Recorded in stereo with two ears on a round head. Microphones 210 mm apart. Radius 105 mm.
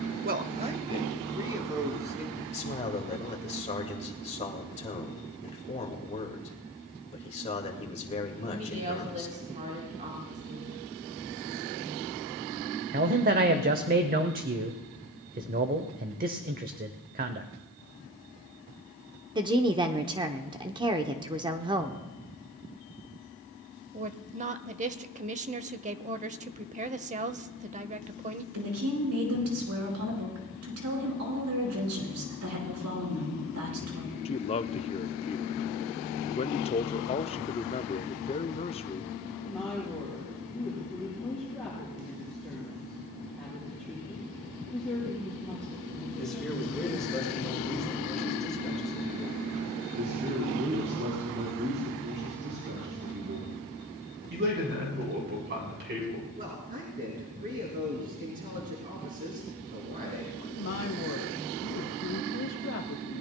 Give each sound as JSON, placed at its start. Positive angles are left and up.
{"t": 0.2, "sound": "a man speaking", "side_deg": -40, "distance_m": 0.6}
{"t": 2.4, "sound": "a man speaking", "side_deg": 30, "distance_m": 1.9}
{"t": 8.5, "sound": "a woman speaking", "side_deg": -35, "distance_m": 3.0}
{"t": 12.9, "sound": "a man speaking", "side_deg": -40, "distance_m": 0.7}
{"t": 19.4, "sound": "a woman speaking", "side_deg": -20, "distance_m": 0.7}
{"t": 23.9, "sound": "a woman speaking", "side_deg": -30, "distance_m": 0.7}
{"t": 28.5, "sound": "a woman speaking", "side_deg": -75, "distance_m": 5.0}
{"t": 34.2, "sound": "a man speaking", "side_deg": 25, "distance_m": 0.5}
{"t": 39.2, "sound": "a woman speaking", "side_deg": 5, "distance_m": 4.0}
{"t": 46.1, "sound": "a man speaking", "side_deg": 5, "distance_m": 6.0}
{"t": 49.9, "sound": "a man speaking", "side_deg": -45, "distance_m": 4.0}
{"t": 54.3, "sound": "a man speaking", "side_deg": -50, "distance_m": 3.5}
{"t": 56.4, "sound": "a man speaking", "side_deg": -35, "distance_m": 3.0}
{"t": 60.3, "sound": "a woman speaking", "side_deg": 55, "distance_m": 0.9}